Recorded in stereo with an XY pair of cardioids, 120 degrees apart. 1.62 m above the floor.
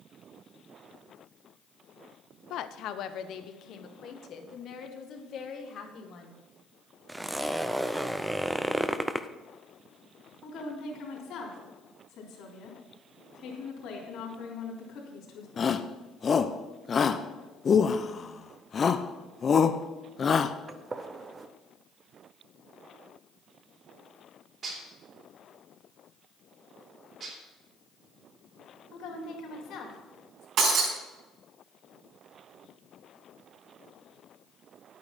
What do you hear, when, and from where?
2.5 s a woman speaking: 70° left, 0.8 m; by 6.4 s 50° left, 2.5 m
7.1 s a zipper: 10° right, 0.6 m
10.4 s a woman speaking: 65° left, 3.5 m
15.6 s a shout: 35° left, 0.6 m
20.7 s a gunshot: 30° right, 0.7 m
24.6 s dishes clattering: 50° right, 3.5 m
28.9 s a woman speaking: 65° left, 3 m
30.6 s breaking glass: 70° right, 4 m